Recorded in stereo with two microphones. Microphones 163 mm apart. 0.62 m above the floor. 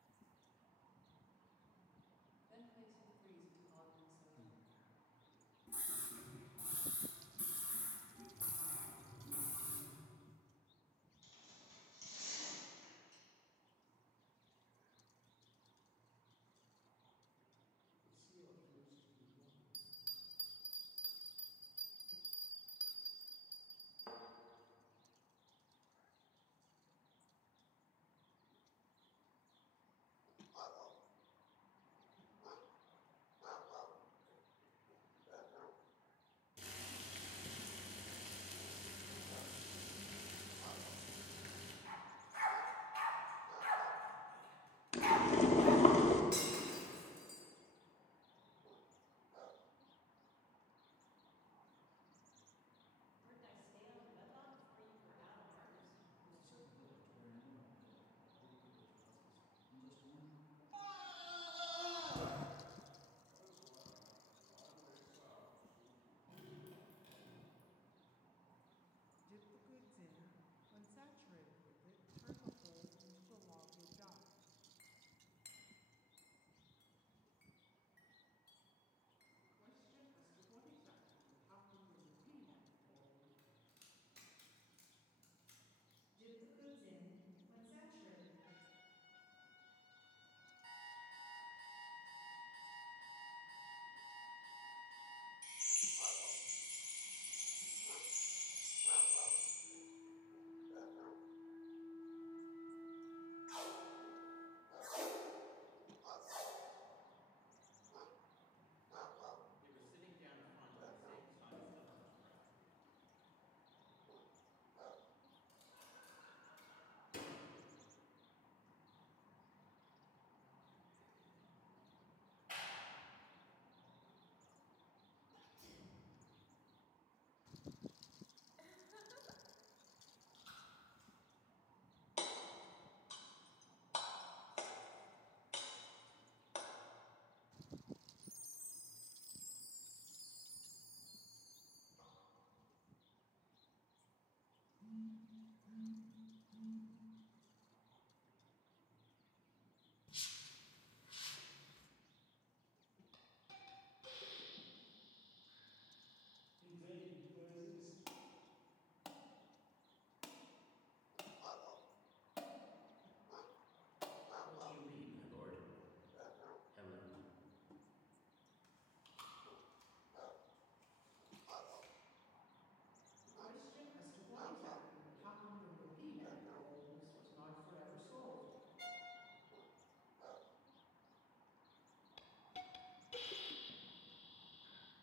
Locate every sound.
2.5 s a woman speaking: 15° right (ahead or behind), 1.4 m
4.4 s breathing: 50° left (ahead or behind), 0.5 m
5.7 s a scream: 10° right (ahead or behind), 0.9 m
11.2 s tearing paper: 20° right (ahead or behind), 3 m
18.0 s a man speaking: 35° right (ahead or behind), 1.4 m
19.7 s a bell: 5° right (ahead or behind), 0.7 m
24.1 s a thud: 5° right (ahead or behind), 2 m
36.6 s boiling: 40° right (ahead or behind), 1.2 m
41.9 s a dog barking: 70° right (ahead or behind), 0.9 m
44.9 s boiling: 45° left (ahead or behind), 0.5 m
46.3 s breaking glass: 80° right, 1.8 m
53.2 s a woman speaking: 60° right (ahead or behind), 1.9 m
56.2 s a man speaking: 60° left (ahead or behind), 2 m
60.7 s a scream: 35° right (ahead or behind), 0.6 m
63.3 s a man speaking: 35° right (ahead or behind), 2.0 m
66.3 s dripping: 50° right (ahead or behind), 1.3 m
69.2 s a woman speaking: 15° right (ahead or behind), 0.5 m
74.8 s a clink: 85° left, 1.2 m
79.4 s a woman speaking: centre (ahead or behind), 1.2 m
83.4 s a crack: 75° right (ahead or behind), 1.4 m
86.1 s a woman speaking: 80° right, 2.5 m
88.3 s a trumpet: 20° right (ahead or behind), 2 m
90.6 s an alarm clock: 40° right (ahead or behind), 1.2 m
95.4 s a drill: 25° right (ahead or behind), 1.1 m
99.6 s a flute: 70° left (ahead or behind), 0.9 m
103.5 s tape being pulled: 5° right (ahead or behind), 0.9 m
109.6 s a woman speaking: 60° right (ahead or behind), 1.3 m
111.5 s dripping: 35° left (ahead or behind), 2 m
115.7 s laughter: 55° left (ahead or behind), 2 m
117.1 s a door slam: 60° left (ahead or behind), 0.7 m
122.5 s a clap: 55° right (ahead or behind), 1.2 m
125.3 s a sneeze: 45° right (ahead or behind), 1.0 m
128.6 s a giggle: centre (ahead or behind), 0.8 m
130.0 s chewing: 40° right (ahead or behind), 2.5 m
132.2 s hammering: 45° left (ahead or behind), 0.6 m
138.2 s a chime: 80° right, 1.9 m
142.0 s tapping: 25° left (ahead or behind), 2.5 m
144.8 s a phone buzzing: 5° right (ahead or behind), 0.9 m
150.1 s a whoosh: 30° left (ahead or behind), 0.6 m
153.1 s a hiss: 25° right (ahead or behind), 1.4 m
156.6 s a man speaking: 55° right (ahead or behind), 2 m
158.1 s an alarm: centre (ahead or behind), 0.5 m
164.5 s a man speaking: centre (ahead or behind), 1.9 m
167.1 s tapping: 20° right (ahead or behind), 0.7 m
168.6 s chewing: 15° right (ahead or behind), 1.4 m
173.3 s a woman speaking: 60° right (ahead or behind), 2.5 m
178.8 s a violin: 70° right (ahead or behind), 0.6 m
182.2 s a hiss: 45° left (ahead or behind), 0.5 m